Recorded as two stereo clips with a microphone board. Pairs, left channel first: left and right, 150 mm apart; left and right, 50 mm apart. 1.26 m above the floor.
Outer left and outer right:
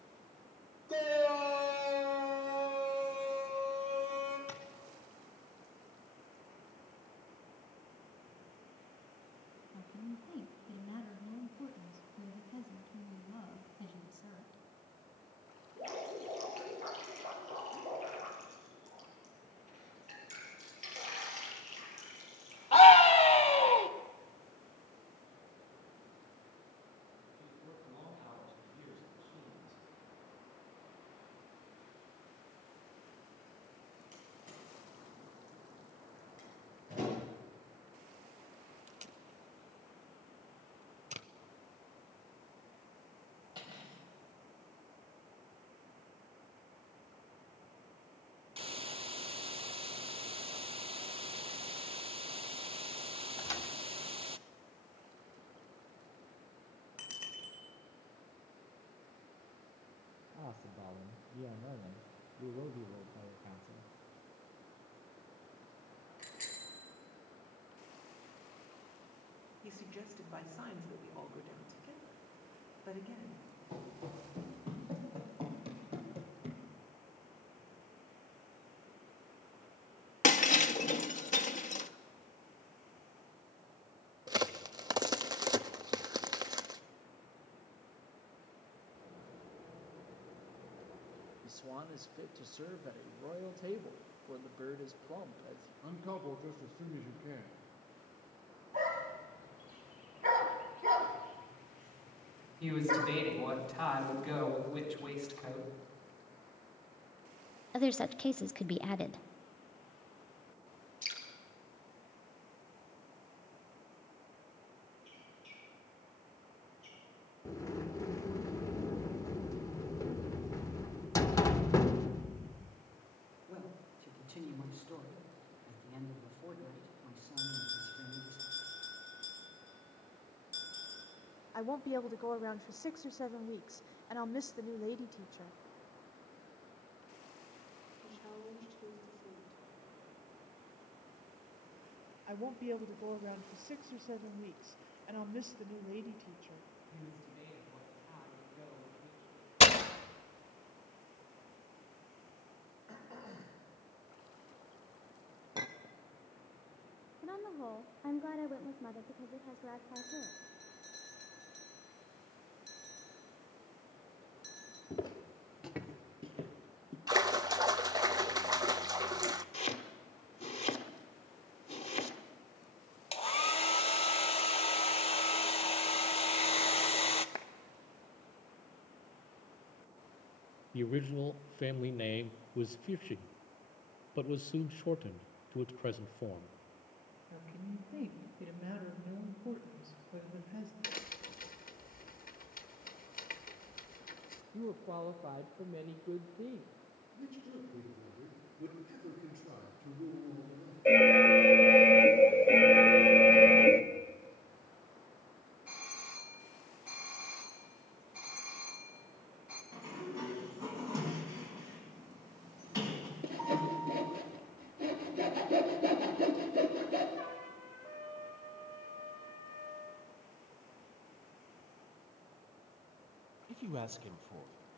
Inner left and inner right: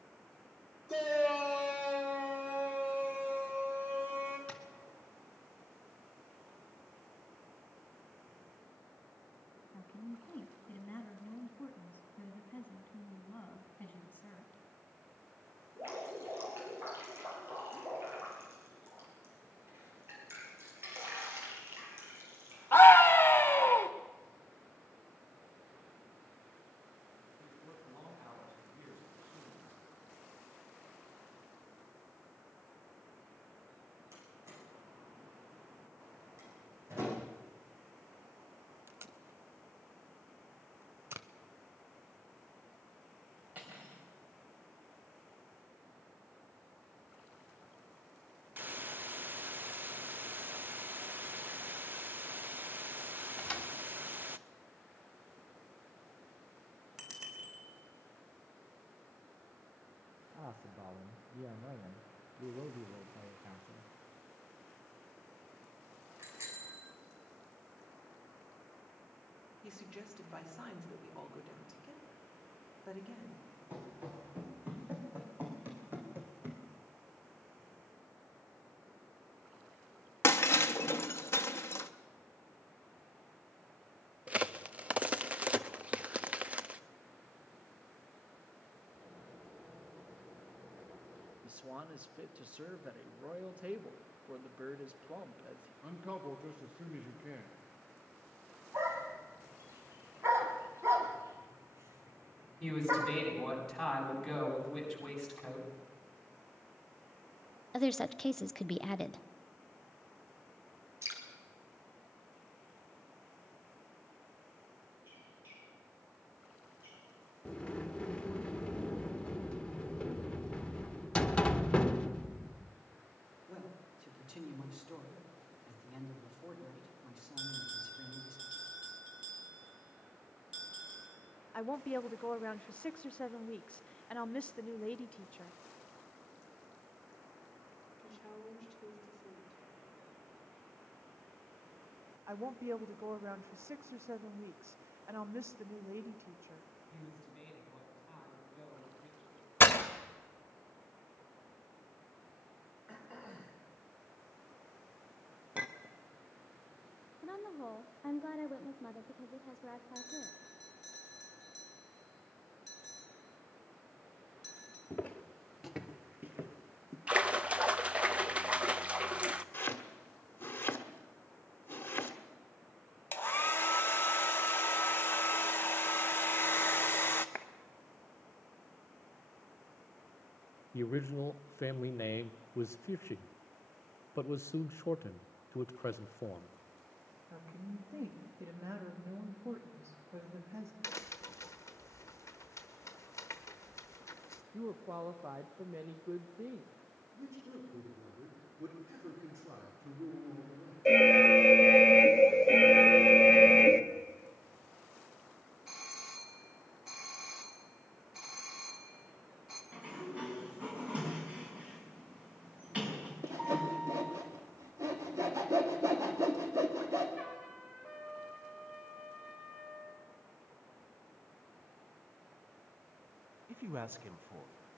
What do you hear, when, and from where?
0.9 s a shout: 10° right (ahead or behind), 5 m; by 4.4 s 45° right (ahead or behind), 7 m
4.5 s tapping: 15° left (ahead or behind), 2.5 m
9.7 s a woman speaking: 30° left (ahead or behind), 3 m
15.8 s dripping: 55° right (ahead or behind), 6.5 m
22.7 s a scream: 45° left (ahead or behind), 1.6 m
27.4 s a man speaking: 55° right (ahead or behind), 9.5 m
34.1 s a door slam: 60° right (ahead or behind), 9 m
38.9 s tape being pulled: 55° right (ahead or behind), 0.8 m
43.5 s cutlery clinking: 30° right (ahead or behind), 4.5 m
48.6 s a hiss: 40° right (ahead or behind), 0.5 m
53.4 s a thud: 20° left (ahead or behind), 1.9 m
57.0 s a bicycle bell: 10° right (ahead or behind), 4.5 m
60.3 s a man speaking: 45° right (ahead or behind), 1.0 m
66.2 s a bicycle bell: 60° right (ahead or behind), 4 m
69.6 s a woman speaking: 15° right (ahead or behind), 3.5 m
73.7 s running footsteps: 30° right (ahead or behind), 6 m; by 76.6 s 45° right (ahead or behind), 3 m
80.2 s breaking glass: 55° left (ahead or behind), 0.9 m
84.3 s a crack: 25° right (ahead or behind), 0.7 m
88.9 s boiling: 30° right (ahead or behind), 7 m
91.4 s a man speaking: 30° right (ahead or behind), 1.3 m
95.8 s a man speaking: 30° right (ahead or behind), 1.5 m
98.7 s a dog barking: 60° right (ahead or behind), 3.5 m
102.6 s a man speaking: centre (ahead or behind), 8.5 m
107.7 s a woman speaking: 5° left (ahead or behind), 0.7 m
111.0 s dripping: 60° right (ahead or behind), 3 m
115.0 s a squeak: 50° right (ahead or behind), 7.5 m
117.5 s a sliding door: 20° left (ahead or behind), 1.0 m
123.5 s a man speaking: 10° right (ahead or behind), 3.5 m
127.4 s a bell: 15° right (ahead or behind), 6 m
131.5 s a woman speaking: 25° left (ahead or behind), 0.6 m
138.0 s a woman speaking: centre (ahead or behind), 3.5 m
142.3 s a woman speaking: 60° right (ahead or behind), 0.7 m
146.9 s a man speaking: 5° left (ahead or behind), 4.5 m
149.6 s breaking glass: 45° left (ahead or behind), 1.3 m
152.9 s throat clearing: 20° right (ahead or behind), 4.5 m
155.6 s a clink: 30° right (ahead or behind), 1.2 m
157.2 s a woman speaking: 10° left (ahead or behind), 0.6 m
159.9 s a bell: 5° right (ahead or behind), 6.5 m
164.9 s footsteps: 35° left (ahead or behind), 1.7 m; by 167.0 s 55° right (ahead or behind), 2.5 m
167.1 s a splash: 25° right (ahead or behind), 0.6 m
169.5 s chopping: 45° left (ahead or behind), 1.4 m
173.1 s a hair dryer: 40° left (ahead or behind), 0.8 m
177.3 s a clap: 35° left (ahead or behind), 1.0 m
180.7 s a man speaking: 65° left (ahead or behind), 0.5 m
187.3 s a woman speaking: 65° right (ahead or behind), 3 m
190.8 s a crack: 70° left (ahead or behind), 1.2 m
194.5 s a woman speaking: 45° right (ahead or behind), 0.9 m
197.1 s a man speaking: 75° right (ahead or behind), 3.5 m
200.8 s an alarm: 10° left (ahead or behind), 1.1 m
205.7 s a doorbell: 10° right (ahead or behind), 2.5 m
209.7 s a sliding door: 25° right (ahead or behind), 6 m
213.2 s sawing: 80° right, 2.5 m
217.2 s a trumpet: 25° right (ahead or behind), 5 m
223.5 s a man speaking: 40° right (ahead or behind), 0.9 m